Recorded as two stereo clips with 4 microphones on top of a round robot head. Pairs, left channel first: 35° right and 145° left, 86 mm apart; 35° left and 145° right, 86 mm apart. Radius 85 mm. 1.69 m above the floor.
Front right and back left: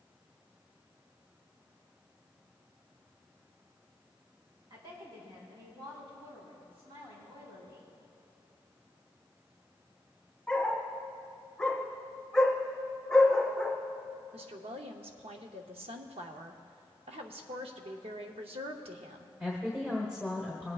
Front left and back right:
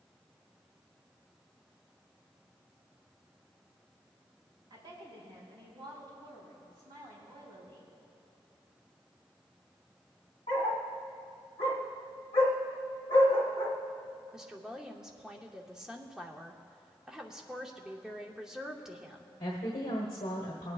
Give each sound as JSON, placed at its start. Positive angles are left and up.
{"t": 4.7, "sound": "a woman speaking", "azimuth_deg": 180, "distance_m": 4.0}
{"t": 10.5, "sound": "a dog barking", "azimuth_deg": 50, "distance_m": 1.5}
{"t": 14.3, "sound": "a woman speaking", "azimuth_deg": 135, "distance_m": 0.8}
{"t": 19.4, "sound": "a woman speaking", "azimuth_deg": 65, "distance_m": 1.2}